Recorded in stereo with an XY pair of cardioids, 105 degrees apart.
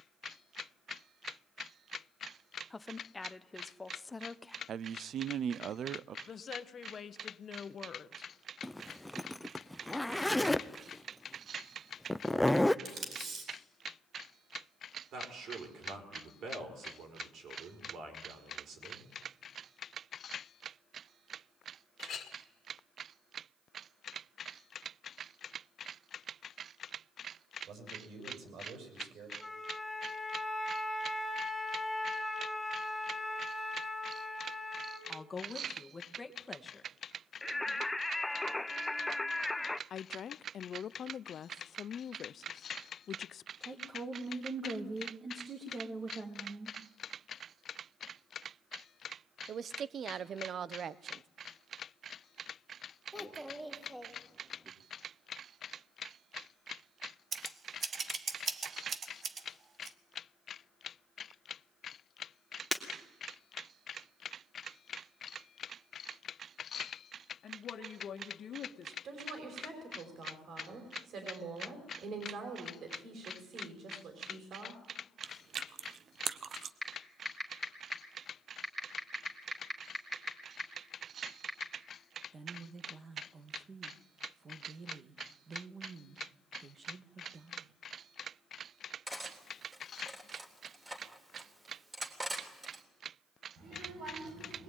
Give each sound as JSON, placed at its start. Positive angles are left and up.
{"t": 2.7, "sound": "a woman speaking", "azimuth_deg": 20, "distance_m": 1.1}
{"t": 4.7, "sound": "a man speaking", "azimuth_deg": -55, "distance_m": 0.7}
{"t": 6.3, "sound": "a woman speaking", "azimuth_deg": 45, "distance_m": 1.4}
{"t": 8.6, "sound": "a zipper", "azimuth_deg": 5, "distance_m": 0.7}
{"t": 12.8, "sound": "tape being pulled", "azimuth_deg": -55, "distance_m": 4.5}
{"t": 15.1, "sound": "a man speaking", "azimuth_deg": -65, "distance_m": 5.5}
{"t": 22.0, "sound": "a clink", "azimuth_deg": 60, "distance_m": 2.0}
{"t": 27.7, "sound": "a man speaking", "azimuth_deg": -70, "distance_m": 6.5}
{"t": 29.4, "sound": "a flute", "azimuth_deg": 10, "distance_m": 4.5}
{"t": 35.1, "sound": "a woman speaking", "azimuth_deg": 25, "distance_m": 1.9}
{"t": 37.4, "sound": "singing", "azimuth_deg": 10, "distance_m": 0.5}
{"t": 39.9, "sound": "a woman speaking", "azimuth_deg": 55, "distance_m": 0.6}
{"t": 43.6, "sound": "a woman speaking", "azimuth_deg": -35, "distance_m": 3.0}
{"t": 49.5, "sound": "a woman speaking", "azimuth_deg": -55, "distance_m": 1.0}
{"t": 53.1, "sound": "a child speaking", "azimuth_deg": -10, "distance_m": 3.5}
{"t": 57.3, "sound": "scissors", "azimuth_deg": -40, "distance_m": 1.4}
{"t": 62.7, "sound": "breaking glass", "azimuth_deg": -10, "distance_m": 3.0}
{"t": 67.4, "sound": "a woman speaking", "azimuth_deg": 60, "distance_m": 1.8}
{"t": 69.0, "sound": "a woman speaking", "azimuth_deg": -60, "distance_m": 5.0}
{"t": 75.2, "sound": "chewing", "azimuth_deg": -45, "distance_m": 0.9}
{"t": 76.8, "sound": "typing on a keyboard", "azimuth_deg": -10, "distance_m": 3.0}
{"t": 82.3, "sound": "a woman speaking", "azimuth_deg": -35, "distance_m": 2.5}
{"t": 89.1, "sound": "cutlery clinking", "azimuth_deg": -20, "distance_m": 3.5}
{"t": 93.6, "sound": "a child speaking", "azimuth_deg": -70, "distance_m": 6.0}